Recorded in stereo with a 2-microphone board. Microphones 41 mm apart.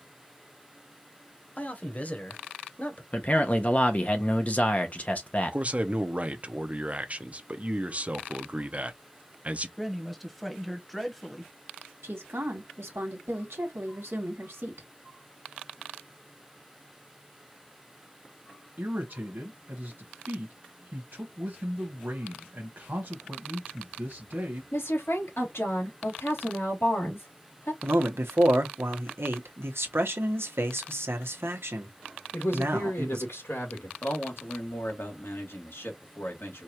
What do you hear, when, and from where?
1.6 s a man speaking: 40° left (ahead or behind), 0.9 m
3.1 s a man speaking: 40° left (ahead or behind), 0.7 m
5.5 s a man speaking: 35° right (ahead or behind), 0.6 m
9.8 s a man speaking: centre (ahead or behind), 1.0 m
12.0 s a woman speaking: 85° right, 1.4 m
18.8 s a man speaking: 50° right (ahead or behind), 1.1 m
24.7 s a woman speaking: 90° left, 3 m
27.8 s a man speaking: 80° right, 1.0 m
32.3 s a man speaking: 80° left, 1.7 m
34.0 s a man speaking: 75° left (ahead or behind), 1.5 m